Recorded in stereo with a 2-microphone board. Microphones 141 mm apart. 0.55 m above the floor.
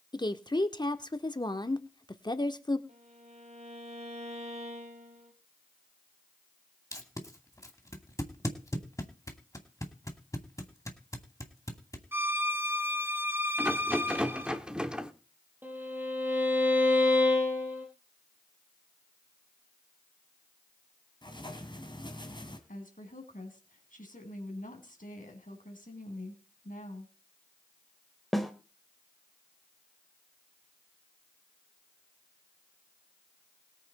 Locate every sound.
0.1 s a woman speaking: 30° left (ahead or behind), 1.1 m
2.9 s a violin: 50° right (ahead or behind), 2.5 m
6.9 s tape being pulled: 20° left (ahead or behind), 2.5 m
12.1 s a violin: 15° right (ahead or behind), 0.7 m
13.6 s a rattle: 5° right (ahead or behind), 1.3 m
15.6 s a violin: 15° right (ahead or behind), 4.5 m
21.2 s writing: 35° left (ahead or behind), 1.8 m
22.7 s a woman speaking: 70° left (ahead or behind), 4 m
28.3 s a snare drum: centre (ahead or behind), 1.7 m